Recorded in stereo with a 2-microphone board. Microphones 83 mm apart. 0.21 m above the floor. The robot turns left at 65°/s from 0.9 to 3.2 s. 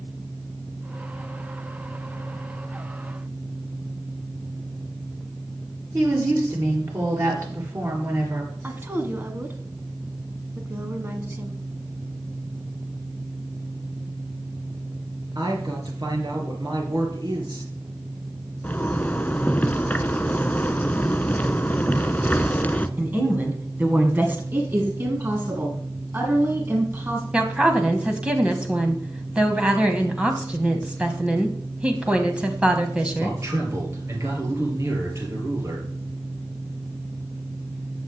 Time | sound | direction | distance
5.9 | a woman speaking | 40° right (ahead or behind) | 4 m
8.6 | a woman speaking | 25° right (ahead or behind) | 1.6 m
15.3 | a man speaking | 70° right (ahead or behind) | 3.5 m
18.6 | a zipper | 20° left (ahead or behind) | 0.6 m
23.0 | a woman speaking | 25° right (ahead or behind) | 2 m
24.5 | a woman speaking | 30° right (ahead or behind) | 6 m
27.3 | a woman speaking | 15° right (ahead or behind) | 1.4 m
33.2 | a man speaking | 40° right (ahead or behind) | 4.5 m